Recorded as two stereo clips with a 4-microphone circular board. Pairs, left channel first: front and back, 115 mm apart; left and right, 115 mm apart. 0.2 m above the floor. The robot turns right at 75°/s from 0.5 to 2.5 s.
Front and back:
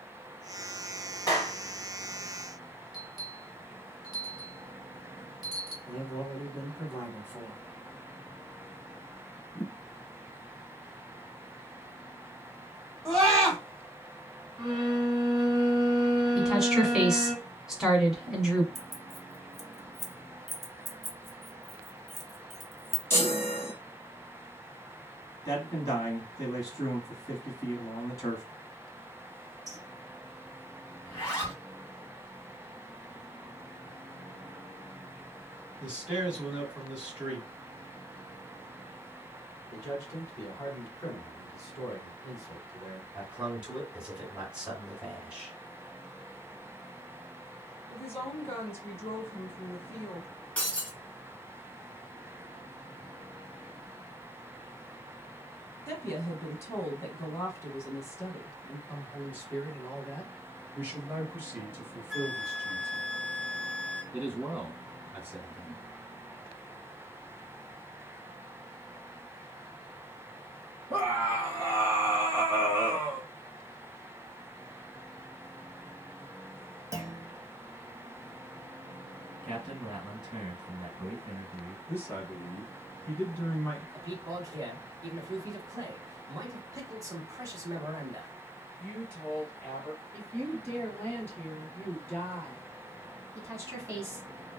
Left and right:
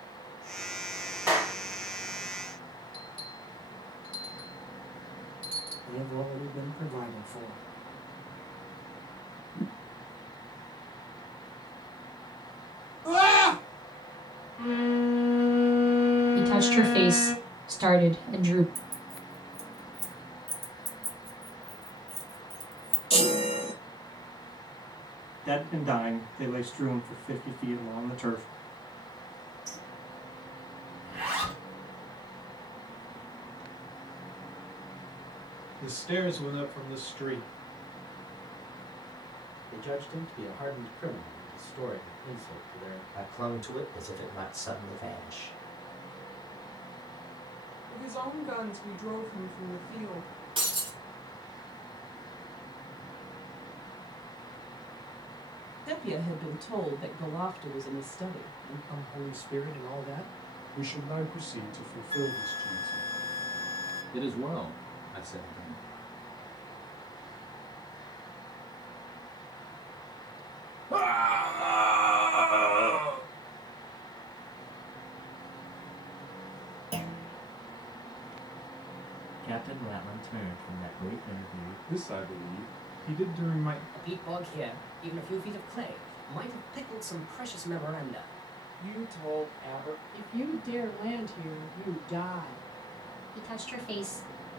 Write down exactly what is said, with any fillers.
They have already been provided for. Ah! He touched her face, started, and drooped. Dead and dying, they lay strewn for fifty feet along the turf. The stairs went up from the street. They judged him to be a hardened criminal, a story of insult to wear. I clung to it as if it might suddenly vanish. With his own guns, we drove him from the field. Hepia had been told that Galacta was in his study. You come Holy Spirit and all that? We shall now proceed to fulfill this duty. It is well, I said to him. Captain Rattlin turned from that brief interview. This, I believe, he did during my... A peat bog here, even a few feet of clay, might have pickled some precious memoranda. You told Albert, if you dare land here, you die. He touched her face,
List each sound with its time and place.
1.3 s a clap: 30° right, 1.1 m; by 1.6 s 5° right, 1.1 m
2.9 s a bell: 95° left, 1.4 m
5.8 s a man speaking: 45° right, 1.1 m
9.6 s a thud: 65° left, 0.8 m
13.1 s a scream: 85° left, 1.7 m
14.6 s a violin: 165° left, 1.5 m
16.4 s a woman speaking: 95° right, 1.5 m
18.8 s keys jangling: 90° right, 0.7 m
23.1 s a chime: 65° left, 1.0 m
25.4 s a man speaking: 15° right, 1.5 m
29.7 s a bird: 135° right, 0.8 m
31.0 s a zipper: 35° right, 1.5 m
35.8 s a man speaking: 115° left, 1.5 m
39.7 s a man speaking: 40° left, 1.3 m
43.1 s a man speaking: 110° left, 1.6 m
47.9 s a woman speaking: 35° left, 1.2 m
50.6 s breaking glass: 75° right, 1.1 m
55.9 s a woman speaking: 15° left, 1.0 m
58.9 s a man speaking: 45° right, 1.0 m
60.7 s a man speaking: 120° left, 1.3 m
62.1 s a flute: 95° right, 0.5 m
64.1 s a man speaking: 120° right, 1.7 m
70.9 s a scream: 140° left, 1.5 m
76.9 s a clunk: 120° right, 0.6 m
79.4 s a man speaking: 100° left, 1.9 m
81.9 s a man speaking: 25° right, 1.0 m
83.9 s a man speaking: straight behind, 1.1 m
88.8 s a woman speaking: 70° right, 1.6 m
90.1 s a woman speaking: 60° left, 1.7 m
93.3 s a woman speaking: 165° left, 1.4 m